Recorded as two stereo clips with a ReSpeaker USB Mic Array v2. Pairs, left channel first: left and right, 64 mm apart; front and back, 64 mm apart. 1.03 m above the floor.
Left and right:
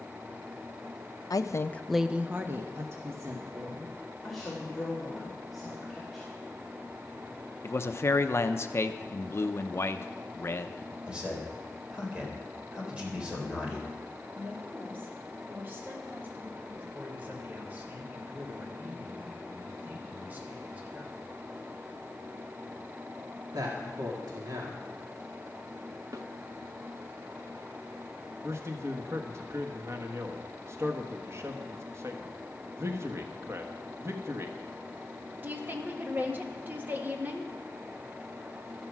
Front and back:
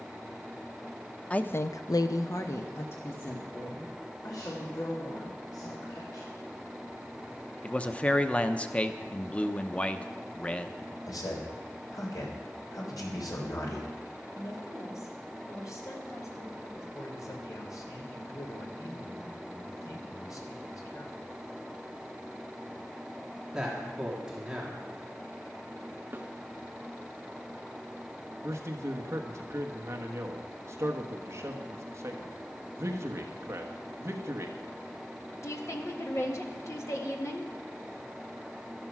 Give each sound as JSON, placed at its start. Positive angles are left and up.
{"t": 1.3, "sound": "a woman speaking", "azimuth_deg": 70, "distance_m": 0.7}
{"t": 4.2, "sound": "a woman speaking", "azimuth_deg": 0, "distance_m": 3.0}
{"t": 7.6, "sound": "a man speaking", "azimuth_deg": 60, "distance_m": 0.7}
{"t": 11.1, "sound": "a man speaking", "azimuth_deg": -20, "distance_m": 3.5}
{"t": 14.3, "sound": "a woman speaking", "azimuth_deg": -35, "distance_m": 4.0}
{"t": 16.9, "sound": "a man speaking", "azimuth_deg": -25, "distance_m": 3.0}
{"t": 23.5, "sound": "a man speaking", "azimuth_deg": -100, "distance_m": 1.8}
{"t": 26.1, "sound": "a snare drum", "azimuth_deg": -120, "distance_m": 0.9}
{"t": 28.4, "sound": "a man speaking", "azimuth_deg": -135, "distance_m": 1.1}
{"t": 35.4, "sound": "a woman speaking", "azimuth_deg": -35, "distance_m": 1.6}